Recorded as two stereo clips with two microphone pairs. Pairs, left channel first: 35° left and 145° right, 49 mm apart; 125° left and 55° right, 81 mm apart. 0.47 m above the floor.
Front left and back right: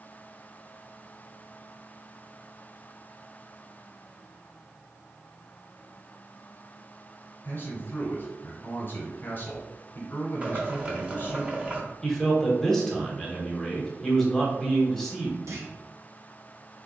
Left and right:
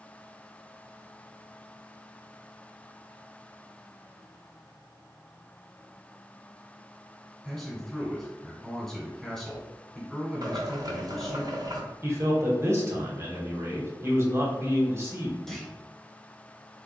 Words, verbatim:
Passing through it and on to Newcastle, the Earl and his company pursued him. He felt that this time, at any rate, he was not being deceived.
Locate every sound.
7.5 s a man speaking: 40° left, 1.5 m
10.4 s boiling: 85° right, 0.9 m
12.0 s a man speaking: 45° right, 1.2 m
15.5 s a clunk: 150° right, 0.8 m